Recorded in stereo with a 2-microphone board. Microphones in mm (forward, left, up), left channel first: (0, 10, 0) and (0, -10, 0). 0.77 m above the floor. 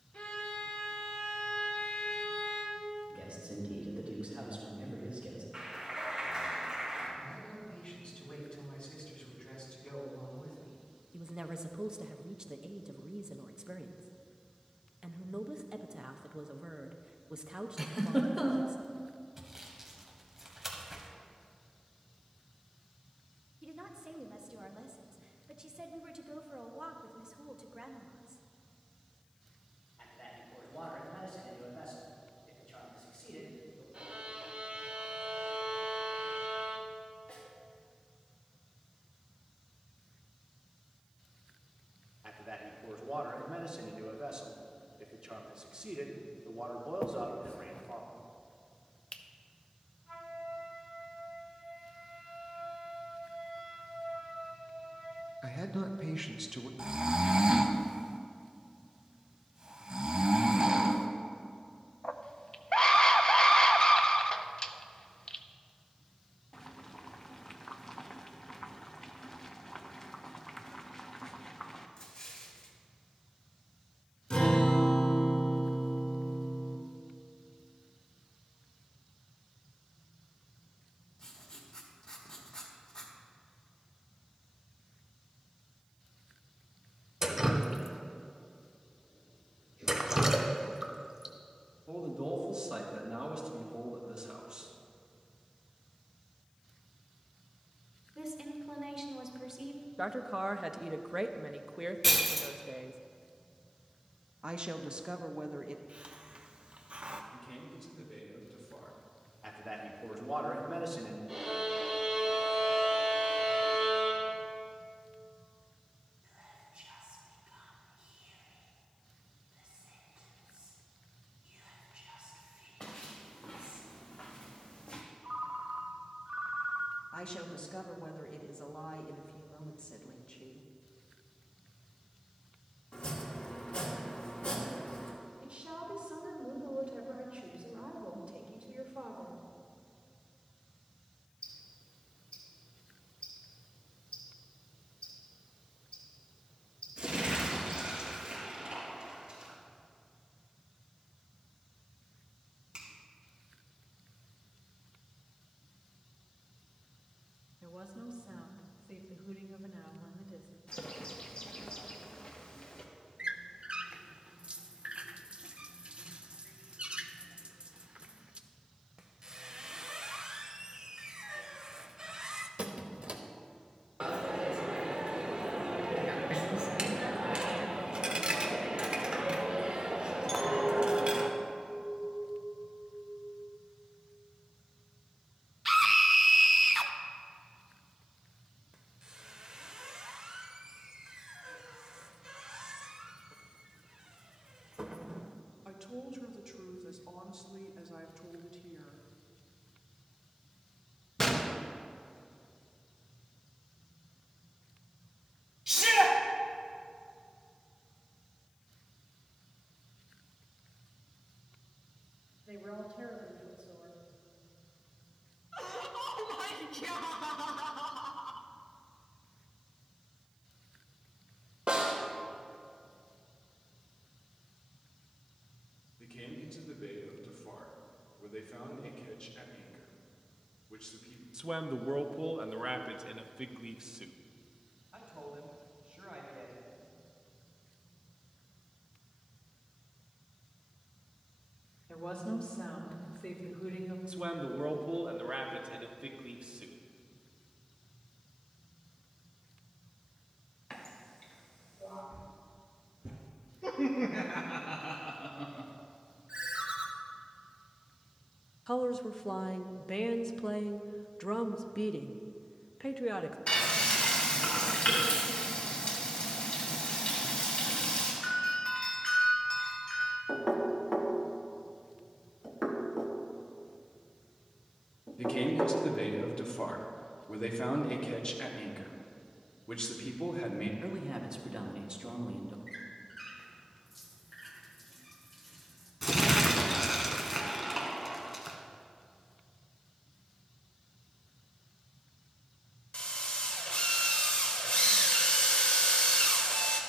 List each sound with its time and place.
0.1 s a violin: 80° left, 1.5 m
3.1 s a man speaking: 70° right (ahead or behind), 3.5 m
5.5 s a clap: 30° right (ahead or behind), 3.5 m
7.2 s a man speaking: 65° left (ahead or behind), 4.5 m
11.1 s a woman speaking: 40° right (ahead or behind), 0.7 m
17.8 s a giggle: 15° right (ahead or behind), 1.0 m
19.4 s sawing: 15° right (ahead or behind), 1.5 m
23.6 s a woman speaking: 35° right (ahead or behind), 0.9 m
30.0 s a man speaking: 50° left (ahead or behind), 3.5 m
33.9 s a violin: 65° right (ahead or behind), 1.1 m
37.3 s a snare drum: 85° left, 4 m
42.2 s a man speaking: 45° right (ahead or behind), 1.5 m
47.0 s a finger snap: 50° left (ahead or behind), 0.5 m
50.1 s a flute: 5° right (ahead or behind), 2 m
55.4 s a man speaking: 15° right (ahead or behind), 0.7 m
56.8 s snoring: 35° right (ahead or behind), 0.8 m
62.0 s a scream: 35° left (ahead or behind), 0.5 m
66.5 s boiling: 20° left (ahead or behind), 0.6 m
72.0 s an explosion: 40° left (ahead or behind), 1.7 m
74.3 s a guitar: 50° left (ahead or behind), 2.5 m
81.2 s writing: 40° left (ahead or behind), 1.5 m
87.2 s dripping: 25° right (ahead or behind), 1.0 m
91.9 s a man speaking: 40° right (ahead or behind), 1.5 m
98.2 s a woman speaking: 25° right (ahead or behind), 1.2 m
100.0 s a woman speaking: 25° right (ahead or behind), 0.5 m
102.0 s breaking glass: centre (ahead or behind), 0.7 m
104.4 s a woman speaking: 45° right (ahead or behind), 0.5 m
105.9 s a hiss: 65° right (ahead or behind), 0.7 m
107.3 s a man speaking: 20° left (ahead or behind), 2.5 m
109.4 s a man speaking: 10° right (ahead or behind), 1.8 m
111.3 s a violin: 15° right (ahead or behind), 4 m
116.2 s whispering: 70° right (ahead or behind), 2.0 m
122.8 s footsteps: 60° left (ahead or behind), 3 m; by 125.0 s 55° left (ahead or behind), 1.5 m
125.2 s a ringtone: 80° right, 0.8 m
127.1 s a woman speaking: 45° left (ahead or behind), 1.1 m
132.9 s chopping: 65° left (ahead or behind), 1.6 m
135.4 s a woman speaking: 75° right (ahead or behind), 2 m
141.4 s ticking: 65° left (ahead or behind), 3.5 m
147.0 s crumpling: 50° right (ahead or behind), 4 m
152.7 s a finger snap: 45° right (ahead or behind), 2 m
157.6 s a woman speaking: 55° right (ahead or behind), 1.0 m
160.7 s a bird: 50° left (ahead or behind), 1.1 m
163.2 s a squeak: 55° right (ahead or behind), 0.5 m
169.0 s a squeak: 30° right (ahead or behind), 0.6 m
172.6 s a squeak: 65° right (ahead or behind), 0.9 m
174.0 s a dropped coin: 50° right (ahead or behind), 1.0 m
180.3 s a clink: 15° left (ahead or behind), 1.0 m
185.7 s a scream: 5° right (ahead or behind), 0.5 m
188.7 s a squeak: 30° right (ahead or behind), 0.5 m
195.7 s a woman speaking: 25° right (ahead or behind), 1.2 m
201.2 s a gunshot: 15° left (ahead or behind), 0.7 m
205.7 s a shout: 20° right (ahead or behind), 2.5 m
212.5 s a woman speaking: 65° right (ahead or behind), 1.8 m
215.5 s laughter: 15° left (ahead or behind), 0.8 m
221.7 s a snare drum: 55° right (ahead or behind), 2.5 m
226.0 s a man speaking: 40° left (ahead or behind), 1.8 m
231.3 s a man speaking: 35° right (ahead or behind), 0.6 m
234.9 s a man speaking: 80° right, 3.5 m
241.9 s a woman speaking: 60° left (ahead or behind), 2 m
244.1 s a man speaking: 60° right (ahead or behind), 1.1 m
250.7 s a running tap: 40° left (ahead or behind), 1.9 m
252.1 s a whoosh: 70° right (ahead or behind), 2.5 m
253.6 s laughter: 25° left (ahead or behind), 0.8 m
256.3 s a ringtone: 65° right (ahead or behind), 1.6 m
258.7 s a woman speaking: 20° left (ahead or behind), 0.5 m
263.5 s frying: 75° left (ahead or behind), 3 m
268.2 s a doorbell: 40° left (ahead or behind), 2 m
270.3 s knocking: centre (ahead or behind), 1.0 m
275.2 s a man speaking: 40° left (ahead or behind), 1.3 m
280.8 s a man speaking: 40° right (ahead or behind), 1.0 m
282.7 s a squeak: 5° left (ahead or behind), 1.6 m
286.0 s crumpling: centre (ahead or behind), 1.4 m
292.9 s a drill: 75° left (ahead or behind), 1.1 m